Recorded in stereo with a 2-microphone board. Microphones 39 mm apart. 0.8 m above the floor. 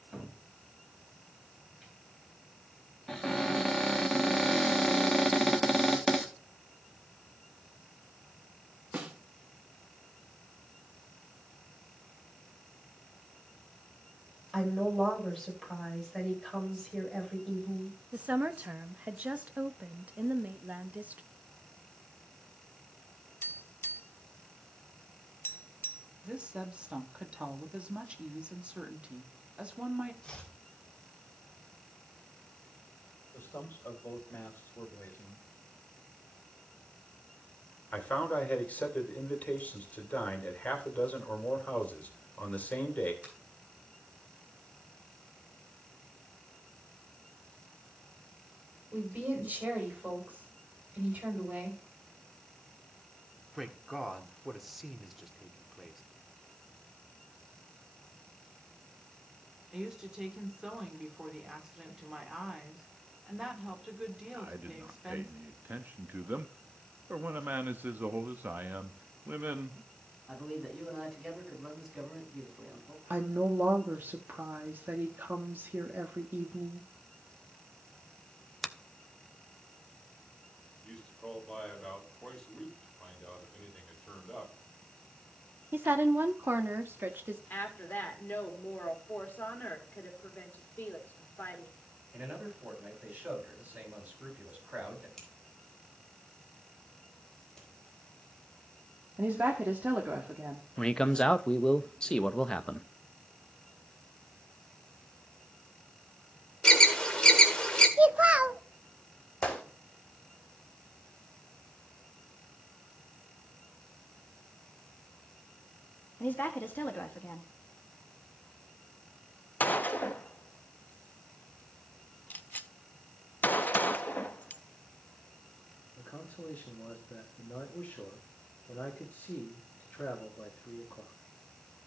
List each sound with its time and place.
0.1 s a cupboard door: 15° right (ahead or behind), 3.5 m
3.1 s a cupboard door: 10° left (ahead or behind), 1.4 m
8.9 s a snare drum: 40° right (ahead or behind), 1.4 m
14.5 s a woman speaking: centre (ahead or behind), 4 m
18.1 s a woman speaking: 40° right (ahead or behind), 0.8 m
23.4 s tapping: 80° left, 1.5 m
26.2 s a woman speaking: 30° right (ahead or behind), 1.5 m
30.2 s chopping: 20° left (ahead or behind), 2.5 m
33.3 s a man speaking: 65° left (ahead or behind), 3 m
37.9 s a man speaking: 45° left (ahead or behind), 2.5 m
43.2 s a finger snap: 40° right (ahead or behind), 5.5 m
48.9 s a woman speaking: 45° right (ahead or behind), 4.5 m
53.6 s a man speaking: centre (ahead or behind), 1.8 m
59.7 s a woman speaking: 20° right (ahead or behind), 2.5 m
64.3 s a man speaking: 55° right (ahead or behind), 0.9 m
70.3 s a man speaking: 10° right (ahead or behind), 6 m
73.1 s a woman speaking: 60° right (ahead or behind), 1.2 m
78.6 s a finger snap: 10° left (ahead or behind), 0.8 m
80.8 s a man speaking: 10° left (ahead or behind), 3.5 m
85.7 s a woman speaking: 70° right (ahead or behind), 1.1 m
87.5 s a woman speaking: 55° left (ahead or behind), 2.5 m
92.1 s a man speaking: 45° right (ahead or behind), 5 m
95.2 s a finger snap: 5° left (ahead or behind), 4.5 m
99.2 s a woman speaking: 50° right (ahead or behind), 1.3 m
100.8 s a man speaking: 20° left (ahead or behind), 0.5 m
106.6 s an alarm: 20° left (ahead or behind), 1.6 m
108.0 s a child speaking: 35° right (ahead or behind), 0.5 m
109.4 s a gunshot: 30° left (ahead or behind), 3 m
116.2 s a woman speaking: 50° left (ahead or behind), 1.4 m
119.6 s a gunshot: 45° left (ahead or behind), 0.5 m
126.0 s a man speaking: 40° left (ahead or behind), 1.7 m